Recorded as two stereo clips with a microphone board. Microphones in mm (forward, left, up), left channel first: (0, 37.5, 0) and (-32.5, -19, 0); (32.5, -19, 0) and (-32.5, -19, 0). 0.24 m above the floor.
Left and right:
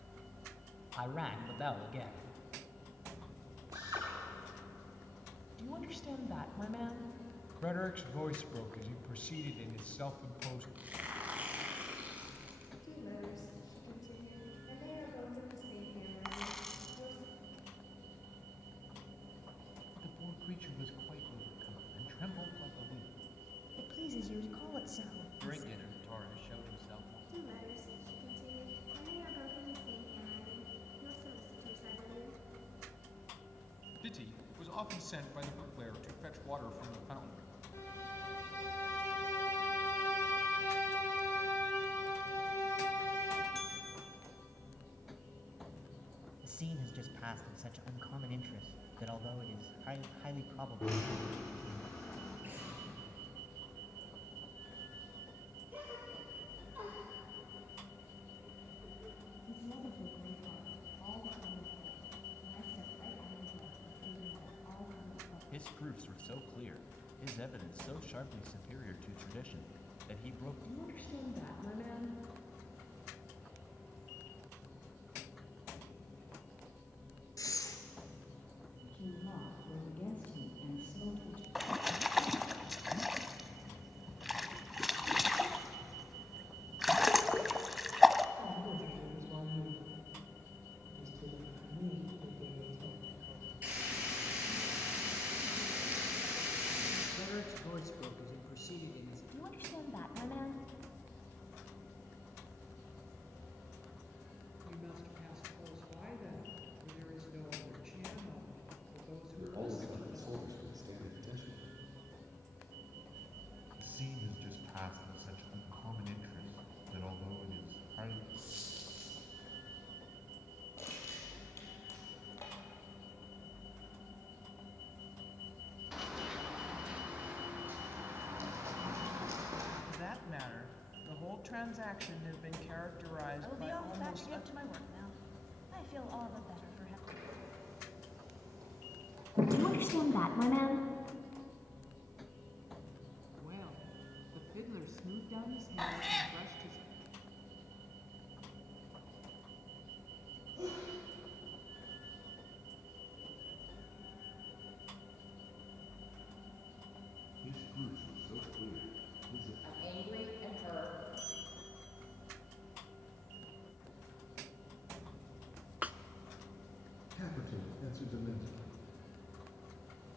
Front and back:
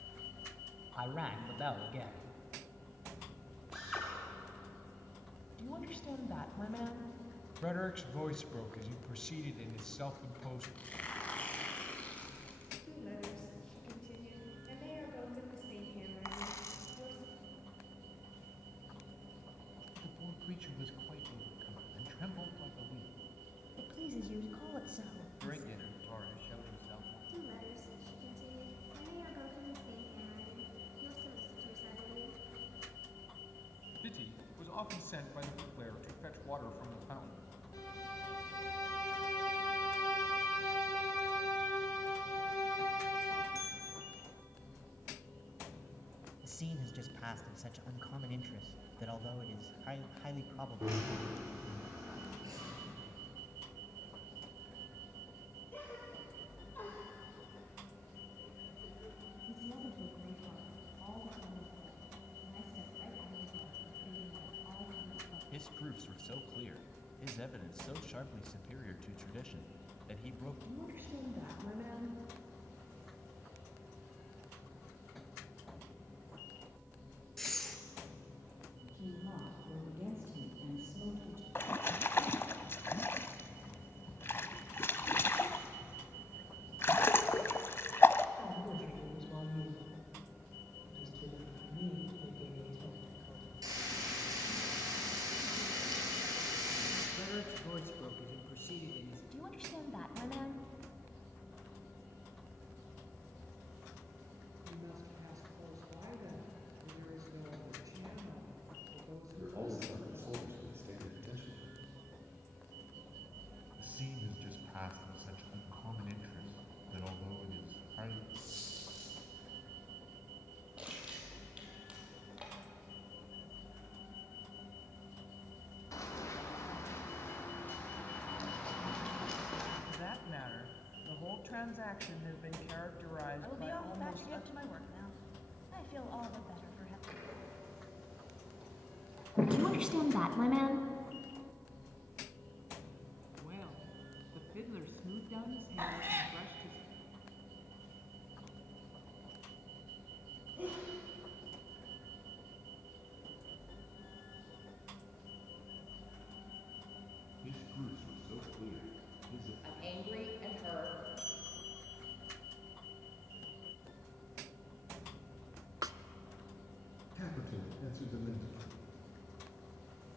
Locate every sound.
0.9 s a man speaking: 170° left, 1.0 m
3.7 s a drill: 95° right, 9 m
5.6 s a woman speaking: 30° right, 1.6 m
7.6 s a man speaking: 65° left, 1.1 m
10.8 s tearing paper: 65° right, 2.5 m
12.8 s a woman speaking: 75° left, 5 m
16.2 s a dropped coin: 20° right, 0.8 m
19.9 s a man speaking: 115° left, 1.5 m
23.8 s a woman speaking: 155° left, 1.0 m
25.4 s a man speaking: 10° right, 1.4 m
27.3 s a woman speaking: 155° right, 2.5 m
34.0 s a man speaking: 30° right, 1.2 m
37.7 s a violin: 15° left, 5 m
43.5 s a bell: 25° right, 4.5 m
46.4 s a man speaking: 100° right, 1.0 m
50.8 s a drill: 135° left, 9 m
52.4 s an explosion: straight behind, 4.5 m
55.7 s a gasp: 60° right, 5.5 m
59.5 s a woman speaking: 90° left, 2.5 m
65.5 s a man speaking: 55° left, 0.9 m
70.6 s a woman speaking: 125° left, 3.5 m
77.4 s breathing: 85° left, 1.4 m
78.7 s a woman speaking: 130° left, 6 m
81.5 s a splash: 35° right, 0.8 m
88.4 s a woman speaking: 85° right, 8 m
93.6 s frying: 175° left, 5.5 m
97.2 s a man speaking: 45° left, 2.5 m
99.3 s a woman speaking: 70° left, 1.6 m
104.7 s a woman speaking: 160° left, 4.5 m
109.4 s a man speaking: 130° right, 5 m
113.8 s a man speaking: 140° right, 1.8 m
118.3 s a dropped coin: 175° left, 7 m
120.8 s crushing: 105° left, 3.5 m
125.9 s running footsteps: 35° right, 3 m; by 129.8 s 85° right, 4.5 m
129.9 s a woman speaking: 35° right, 1.2 m
133.4 s a woman speaking: 50° right, 1.5 m
137.1 s a door slam: 105° right, 8.5 m
139.5 s a woman speaking: 105° left, 1.9 m
143.4 s a woman speaking: 130° right, 1.8 m
145.8 s a cat meowing: 150° left, 0.9 m
150.6 s a sneeze: 115° right, 7.5 m
157.4 s a man speaking: 75° left, 2.5 m
159.6 s a woman speaking: 85° left, 4.5 m
161.2 s a bell: 85° right, 7.5 m
165.8 s a snare drum: 175° left, 0.6 m
167.2 s a man speaking: 35° left, 3 m